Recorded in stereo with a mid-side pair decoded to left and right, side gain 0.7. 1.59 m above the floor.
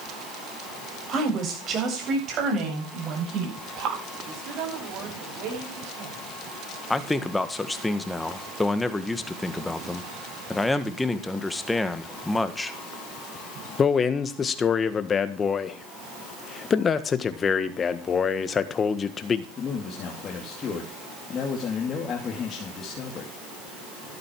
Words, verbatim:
I was just returning when he popped. I think about such things now, though I never used to think about them, and I am beginning to understand much. So ends the story of a bad boy. But not such a very bad boy, as I told you to be. The moon was now quite obscured, and I was under no apprehension of discovery.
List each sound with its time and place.
1.1 s a woman speaking: 35° right, 7 m; by 4.2 s 50° right, 9 m
4.2 s a woman speaking: 55° right, 9 m
6.9 s a man speaking: 15° left, 1.7 m
13.8 s a man speaking: 30° left, 1.6 m
19.6 s a man speaking: 35° left, 3 m